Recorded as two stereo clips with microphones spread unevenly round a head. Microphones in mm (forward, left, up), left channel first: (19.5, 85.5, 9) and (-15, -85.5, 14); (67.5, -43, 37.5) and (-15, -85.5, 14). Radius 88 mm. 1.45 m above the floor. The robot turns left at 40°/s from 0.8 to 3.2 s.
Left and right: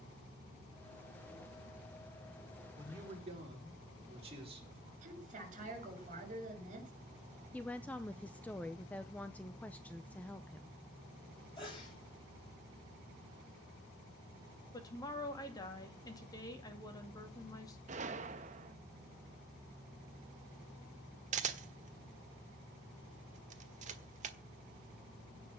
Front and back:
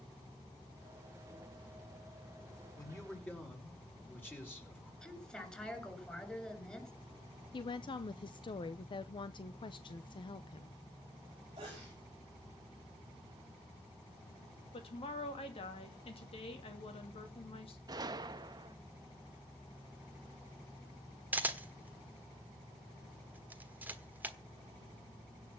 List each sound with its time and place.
2.8 s a man speaking: 25° right, 5.5 m; by 4.9 s 45° right, 5.5 m
5.0 s a woman speaking: 50° right, 7 m
7.5 s a woman speaking: 5° right, 0.6 m
11.6 s a sneeze: 145° left, 9 m
14.7 s a woman speaking: 5° left, 2.5 m
17.9 s a gunshot: 110° right, 0.9 m
21.3 s a camera shutter: 75° right, 1.4 m